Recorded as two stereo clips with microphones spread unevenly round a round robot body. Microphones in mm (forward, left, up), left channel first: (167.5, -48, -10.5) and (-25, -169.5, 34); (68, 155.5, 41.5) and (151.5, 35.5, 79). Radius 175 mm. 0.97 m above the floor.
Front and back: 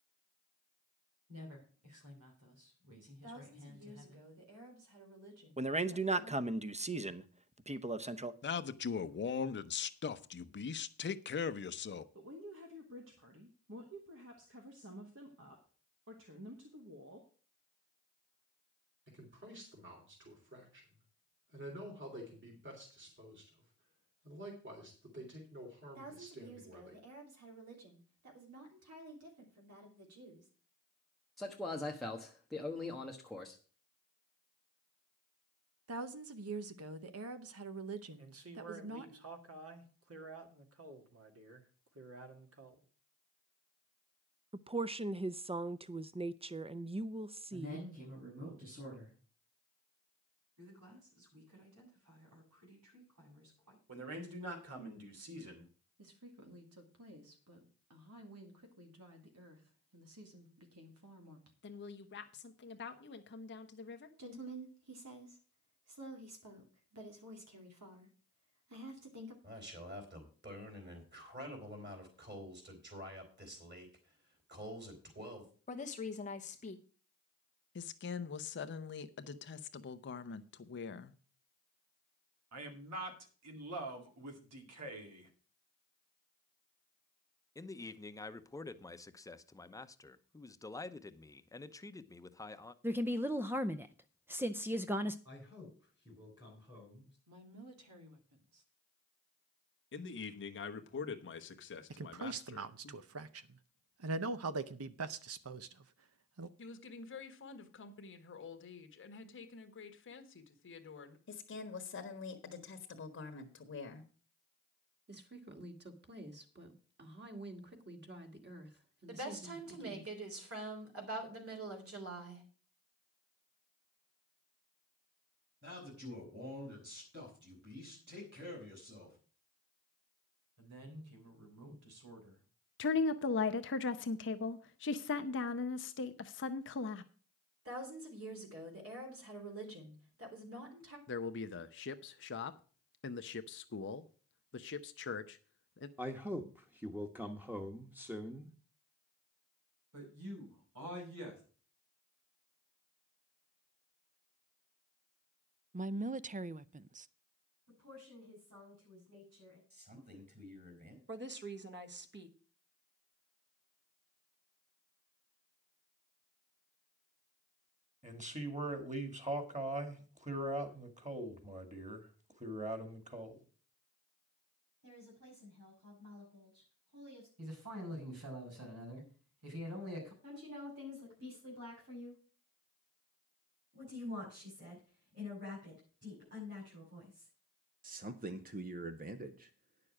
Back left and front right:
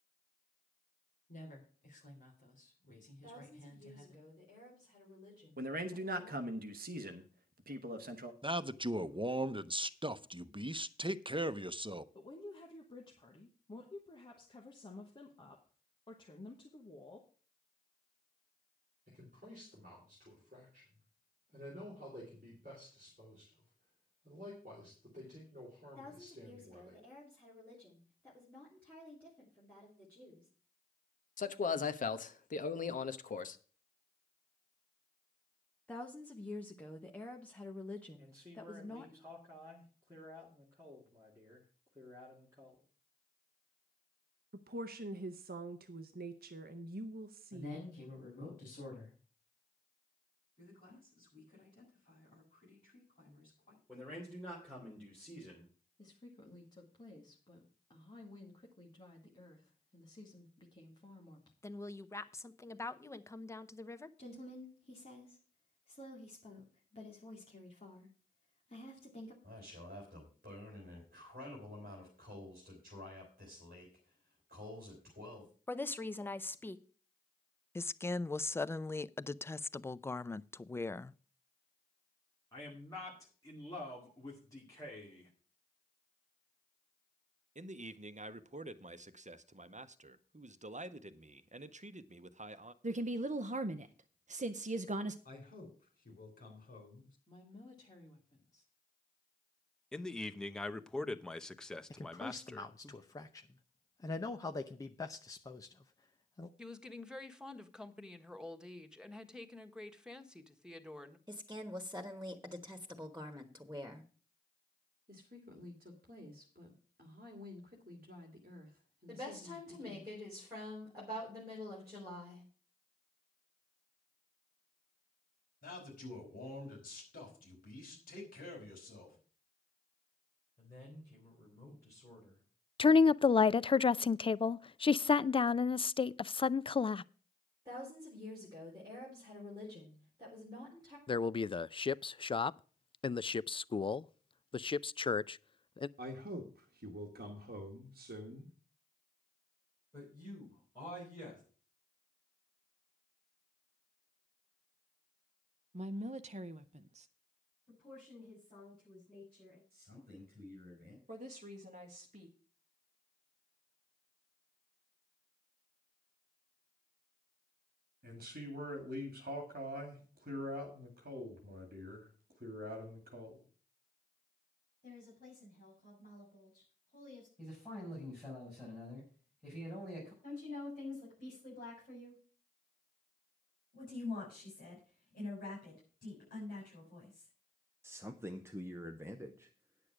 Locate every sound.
1.3 s a woman speaking: 160° left, 3.5 m
3.2 s a woman speaking: 165° right, 4 m
5.6 s a man speaking: 80° right, 0.9 m
8.4 s a man speaking: 10° left, 0.8 m
12.2 s a woman speaking: 170° left, 1.0 m
19.1 s a man speaking: 115° right, 3.5 m
25.9 s a woman speaking: 155° right, 3.5 m
31.4 s a man speaking: 120° left, 1.0 m
35.9 s a woman speaking: 165° right, 0.9 m
38.2 s a man speaking: 135° right, 2 m
44.5 s a woman speaking: 75° right, 0.6 m
47.5 s a man speaking: 155° left, 5 m
50.6 s a woman speaking: 170° right, 8 m
53.9 s a man speaking: 150° right, 3 m
56.0 s a woman speaking: straight behind, 2 m
61.6 s a woman speaking: 60° left, 1.1 m
64.2 s a woman speaking: straight behind, 2.5 m
69.4 s a man speaking: 110° right, 4 m
75.7 s a woman speaking: 65° left, 1.0 m
77.8 s a woman speaking: 60° left, 0.6 m
82.5 s a man speaking: 160° right, 2 m
87.5 s a man speaking: 25° right, 0.9 m
92.8 s a woman speaking: 55° right, 0.6 m
95.2 s a man speaking: 135° left, 4.5 m
97.3 s a woman speaking: 170° right, 2 m
99.9 s a man speaking: 45° left, 1.1 m
101.9 s a man speaking: 175° right, 0.5 m
106.6 s a woman speaking: 35° left, 1.6 m
111.3 s a woman speaking: 20° left, 1.4 m
115.1 s a woman speaking: 105° right, 2.5 m
119.1 s a woman speaking: 135° right, 3.5 m
125.6 s a man speaking: 150° left, 4.5 m
130.6 s a man speaking: 160° right, 3.5 m
132.8 s a woman speaking: 70° left, 0.5 m
137.7 s a woman speaking: 130° right, 4 m
141.1 s a man speaking: 70° left, 0.5 m
146.0 s a man speaking: 65° right, 1.2 m
149.9 s a man speaking: 165° right, 5.5 m
155.7 s a woman speaking: 90° right, 0.6 m
157.7 s a woman speaking: 175° right, 6.5 m
159.7 s a man speaking: 100° right, 4.5 m
161.1 s a woman speaking: 105° right, 1.6 m
168.0 s a man speaking: 90° right, 2.5 m
174.8 s a woman speaking: 170° left, 6 m
177.4 s a man speaking: 150° right, 5.5 m
180.2 s a woman speaking: 175° left, 6.5 m
183.7 s a woman speaking: 150° left, 7 m
187.8 s a man speaking: 140° right, 0.8 m